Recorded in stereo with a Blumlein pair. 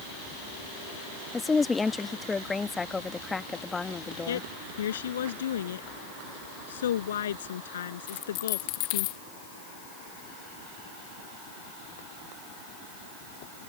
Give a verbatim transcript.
As soon as we entered, he threw a grain sack over the crack at the bottom of the door. Yet, here she was doing it. So wide sometimes is the gulf between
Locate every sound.
1.3 s a woman speaking: 10° left
4.3 s a woman speaking: 65° left
8.1 s a dropped coin: 40° left